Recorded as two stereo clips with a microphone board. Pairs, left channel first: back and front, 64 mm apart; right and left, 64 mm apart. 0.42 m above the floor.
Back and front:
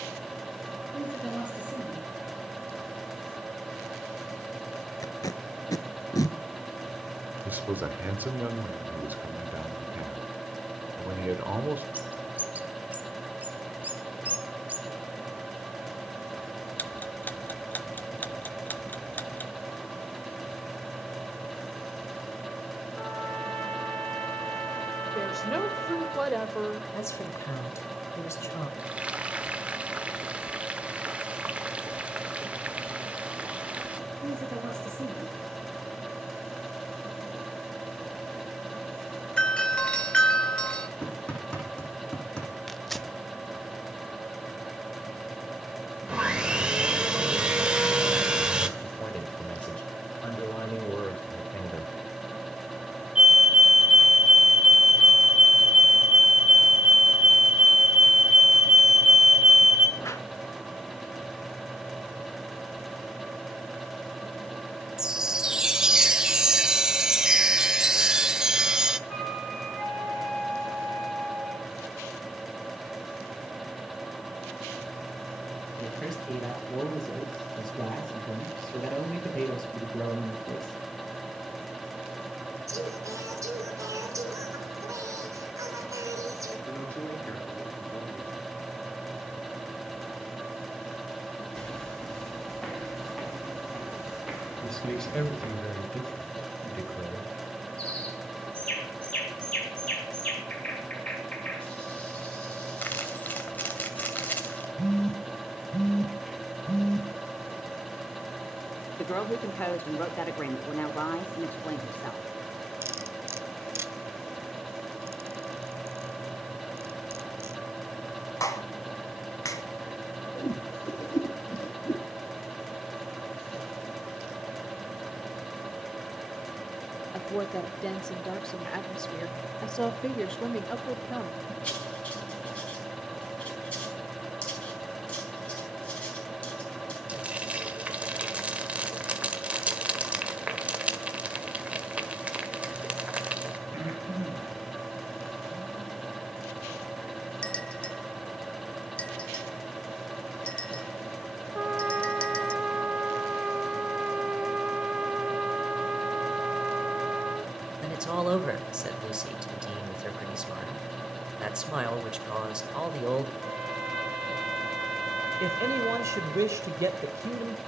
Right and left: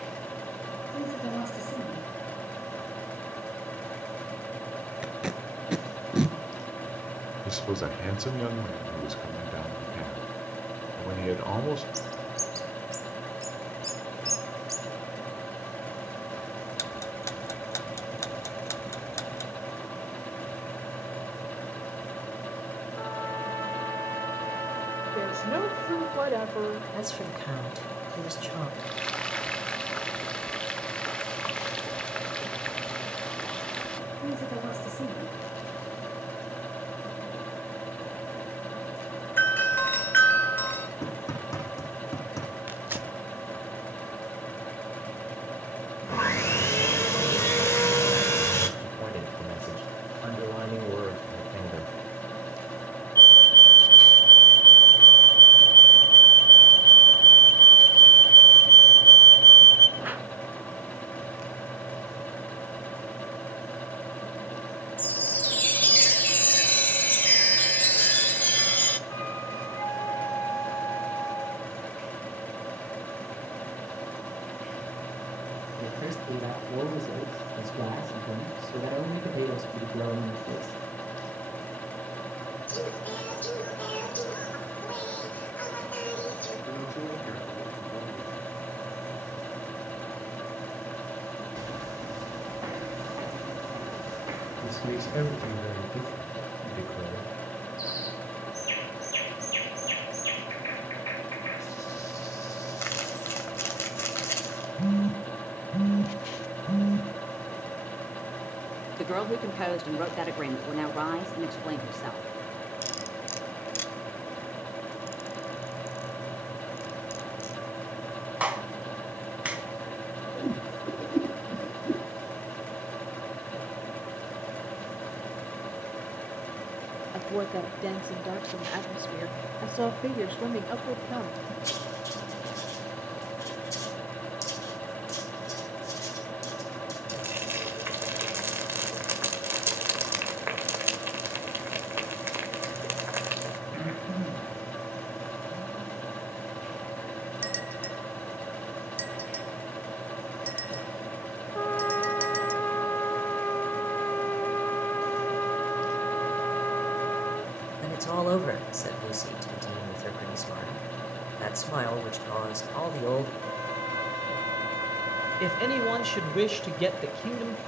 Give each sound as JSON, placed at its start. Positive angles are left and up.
{"t": 0.8, "sound": "a woman speaking", "azimuth_deg": -70, "distance_m": 9.0}
{"t": 5.0, "sound": "tape being pulled", "azimuth_deg": 170, "distance_m": 1.2}
{"t": 7.4, "sound": "a man speaking", "azimuth_deg": 25, "distance_m": 1.7}
{"t": 11.9, "sound": "a bird", "azimuth_deg": 60, "distance_m": 1.6}
{"t": 16.8, "sound": "ticking", "azimuth_deg": -125, "distance_m": 1.0}
{"t": 22.9, "sound": "a trumpet", "azimuth_deg": -115, "distance_m": 6.5}
{"t": 25.1, "sound": "a woman speaking", "azimuth_deg": 90, "distance_m": 1.6}
{"t": 26.9, "sound": "a woman speaking", "azimuth_deg": 170, "distance_m": 2.0}
{"t": 28.8, "sound": "frying", "azimuth_deg": -35, "distance_m": 0.8}
{"t": 34.1, "sound": "a woman speaking", "azimuth_deg": 45, "distance_m": 6.5}
{"t": 39.4, "sound": "a doorbell", "azimuth_deg": -120, "distance_m": 1.9}
{"t": 41.0, "sound": "hammering", "azimuth_deg": -105, "distance_m": 10.0}
{"t": 42.7, "sound": "tearing paper", "azimuth_deg": 95, "distance_m": 0.9}
{"t": 46.1, "sound": "sawing", "azimuth_deg": -70, "distance_m": 1.8}
{"t": 48.8, "sound": "a man speaking", "azimuth_deg": 120, "distance_m": 1.8}
{"t": 53.1, "sound": "a fire alarm", "azimuth_deg": -75, "distance_m": 3.0}
{"t": 60.0, "sound": "a whoosh", "azimuth_deg": 150, "distance_m": 0.8}
{"t": 65.0, "sound": "a chime", "azimuth_deg": -70, "distance_m": 0.8}
{"t": 69.1, "sound": "a flute", "azimuth_deg": -95, "distance_m": 9.5}
{"t": 75.8, "sound": "a man speaking", "azimuth_deg": 90, "distance_m": 7.0}
{"t": 82.7, "sound": "singing", "azimuth_deg": -30, "distance_m": 4.0}
{"t": 86.7, "sound": "a man speaking", "azimuth_deg": -115, "distance_m": 7.0}
{"t": 91.6, "sound": "footsteps", "azimuth_deg": 100, "distance_m": 7.5}
{"t": 94.6, "sound": "a man speaking", "azimuth_deg": -100, "distance_m": 2.5}
{"t": 97.8, "sound": "a bird", "azimuth_deg": -110, "distance_m": 8.0}
{"t": 102.8, "sound": "crumpling", "azimuth_deg": -125, "distance_m": 2.5}
{"t": 104.8, "sound": "a phone buzzing", "azimuth_deg": -105, "distance_m": 1.4}
{"t": 109.0, "sound": "a woman speaking", "azimuth_deg": -175, "distance_m": 0.9}
{"t": 112.8, "sound": "cutlery clinking", "azimuth_deg": -40, "distance_m": 0.9}
{"t": 118.4, "sound": "a clap", "azimuth_deg": 155, "distance_m": 2.5}
{"t": 120.3, "sound": "a whoosh", "azimuth_deg": -155, "distance_m": 3.0}
{"t": 127.1, "sound": "a woman speaking", "azimuth_deg": 115, "distance_m": 0.8}
{"t": 131.6, "sound": "writing", "azimuth_deg": -115, "distance_m": 4.5}
{"t": 137.1, "sound": "frying", "azimuth_deg": 60, "distance_m": 1.5}
{"t": 143.7, "sound": "breathing", "azimuth_deg": 40, "distance_m": 4.0}
{"t": 147.4, "sound": "a bell", "azimuth_deg": 120, "distance_m": 0.5}
{"t": 151.6, "sound": "a trumpet", "azimuth_deg": -60, "distance_m": 0.7}
{"t": 157.8, "sound": "a man speaking", "azimuth_deg": -75, "distance_m": 1.7}
{"t": 163.4, "sound": "a trumpet", "azimuth_deg": 80, "distance_m": 4.5}
{"t": 165.4, "sound": "a man speaking", "azimuth_deg": -5, "distance_m": 1.4}